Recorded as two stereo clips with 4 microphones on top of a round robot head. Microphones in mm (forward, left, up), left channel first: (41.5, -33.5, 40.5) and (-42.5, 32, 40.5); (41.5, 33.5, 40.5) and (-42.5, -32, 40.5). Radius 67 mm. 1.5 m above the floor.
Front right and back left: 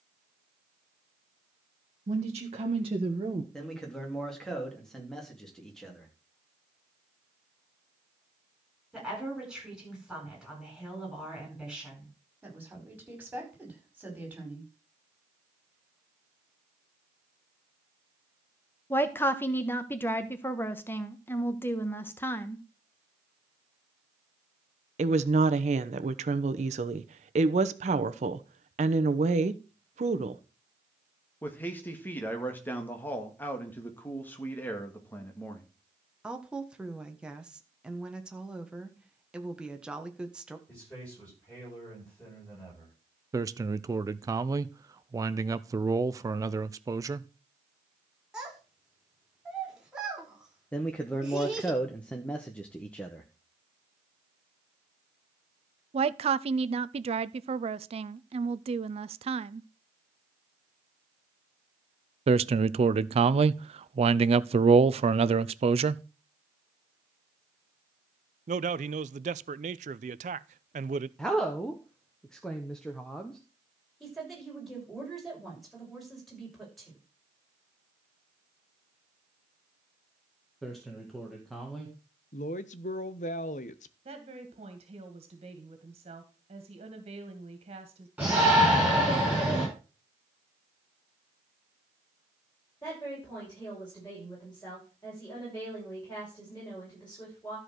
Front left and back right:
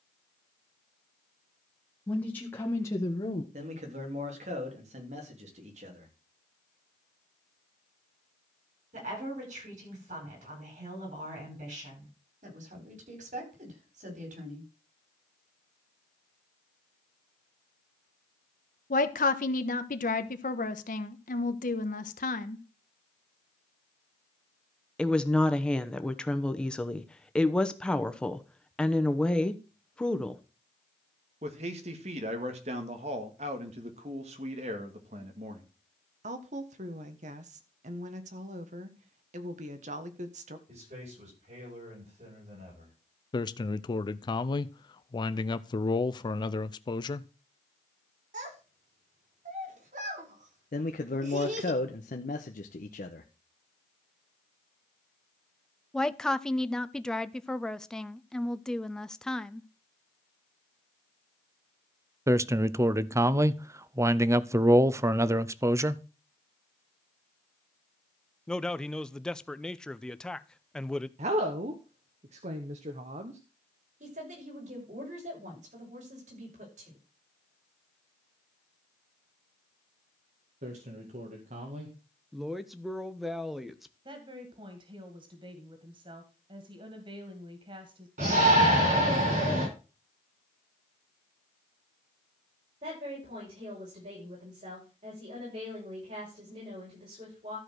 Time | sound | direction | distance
2.1 | a woman speaking | 115° left | 2 m
3.5 | a man speaking | 125° right | 3 m
8.9 | a woman speaking | 135° right | 10 m
12.4 | a woman speaking | 140° right | 5 m
18.9 | a woman speaking | 35° left | 1.1 m
25.0 | a woman speaking | 120° left | 1.0 m
31.4 | a man speaking | 110° right | 1.7 m
36.2 | a woman speaking | 135° right | 1.4 m
40.7 | a man speaking | 115° right | 8.5 m
43.3 | a man speaking | 85° left | 0.6 m
48.3 | a child speaking | 135° right | 4.5 m
50.7 | a man speaking | 40° left | 0.8 m
55.9 | a woman speaking | 120° left | 0.6 m
62.3 | a man speaking | 155° left | 0.6 m
68.5 | a man speaking | 120° left | 0.5 m
71.2 | a woman speaking | 125° right | 1.1 m
74.0 | a woman speaking | 125° right | 6 m
80.6 | a man speaking | 125° right | 1.9 m
82.3 | a woman speaking | 55° right | 0.8 m
84.0 | a woman speaking | 175° left | 2 m
88.2 | a shout | 140° right | 6.5 m
92.8 | a woman speaking | 115° right | 7 m